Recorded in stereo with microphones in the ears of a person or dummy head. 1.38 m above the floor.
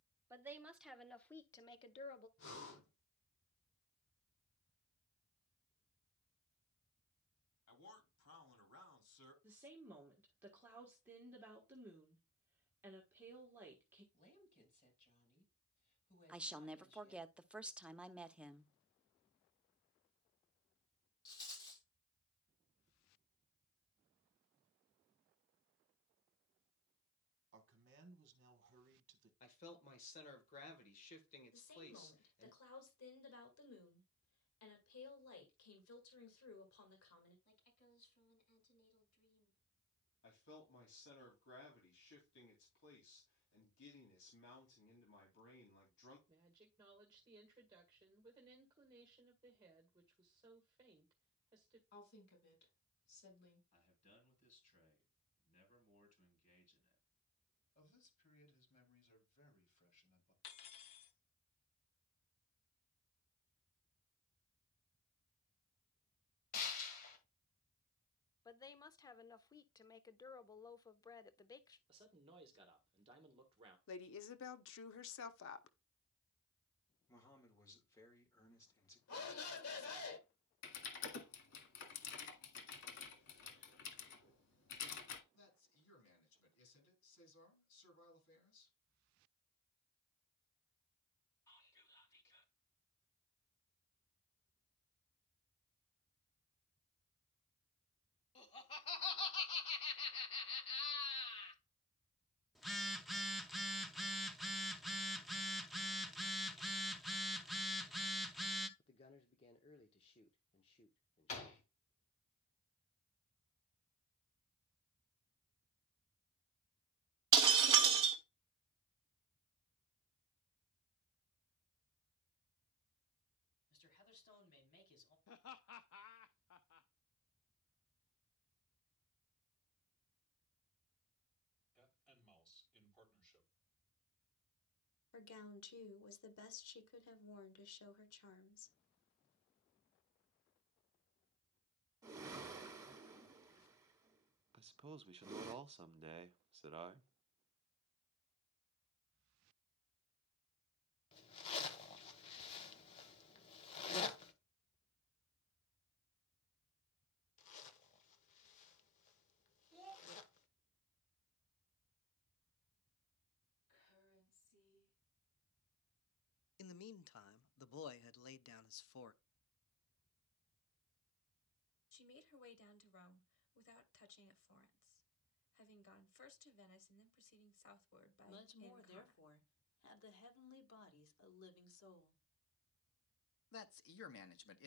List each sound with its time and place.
0.3 s a woman speaking: 15° right (ahead or behind), 1.2 m; by 2.3 s 45° left (ahead or behind), 0.8 m
2.4 s breathing: 75° left (ahead or behind), 5 m
7.7 s a man speaking: 85° left, 3 m
9.4 s a woman speaking: 10° right (ahead or behind), 1.4 m
14.1 s a woman speaking: 40° left (ahead or behind), 5 m
16.3 s a woman speaking: 10° right (ahead or behind), 0.6 m
21.2 s a rattle: 25° left (ahead or behind), 1.6 m
27.5 s a man speaking: 50° right (ahead or behind), 1.3 m
29.4 s a man speaking: 40° left (ahead or behind), 1.5 m
31.5 s a woman speaking: 85° left, 2 m
37.5 s a woman speaking: 50° left (ahead or behind), 5 m
40.2 s a man speaking: 65° left (ahead or behind), 2.5 m
46.3 s a woman speaking: 20° right (ahead or behind), 1.7 m
51.9 s a woman speaking: 60° left (ahead or behind), 5.5 m
53.7 s a man speaking: 40° left (ahead or behind), 5 m
57.8 s a man speaking: 40° left (ahead or behind), 3.5 m
60.4 s cutlery clinking: 35° left (ahead or behind), 0.6 m
66.5 s a gunshot: 45° left (ahead or behind), 1.9 m
68.5 s a woman speaking: 20° left (ahead or behind), 0.6 m
71.9 s a man speaking: 30° right (ahead or behind), 1.3 m
73.9 s a woman speaking: 70° left (ahead or behind), 0.8 m
77.1 s a man speaking: 20° left (ahead or behind), 2 m
79.1 s a shout: 90° left, 2 m
80.6 s typing on a keyboard: 65° left (ahead or behind), 1.7 m
85.3 s a man speaking: 85° left, 7 m
91.5 s whispering: 20° left (ahead or behind), 2.5 m
98.3 s laughter: 30° left (ahead or behind), 1.7 m
102.5 s a phone buzzing: 5° right (ahead or behind), 0.5 m
108.8 s a man speaking: 30° left (ahead or behind), 0.8 m
111.3 s a door slam: 40° left (ahead or behind), 2.5 m
117.3 s breaking glass: 10° right (ahead or behind), 0.8 m
123.7 s a man speaking: 50° left (ahead or behind), 3.5 m
125.3 s laughter: 70° left (ahead or behind), 0.5 m
131.8 s a man speaking: 5° left (ahead or behind), 3.5 m
135.1 s a woman speaking: 80° left, 1.4 m
142.0 s a whoosh: 15° right (ahead or behind), 1.2 m
144.5 s a man speaking: 25° right (ahead or behind), 0.5 m
151.1 s a zipper: 30° left (ahead or behind), 1.0 m
157.4 s a zipper: 40° left (ahead or behind), 1.0 m
159.7 s a child speaking: 5° left (ahead or behind), 1.7 m
163.7 s a woman speaking: 65° left (ahead or behind), 3 m
166.6 s a man speaking: 75° left (ahead or behind), 0.5 m
171.9 s a woman speaking: 60° left (ahead or behind), 1.2 m
178.2 s a woman speaking: 85° left, 1.6 m
183.5 s a man speaking: 70° left (ahead or behind), 0.7 m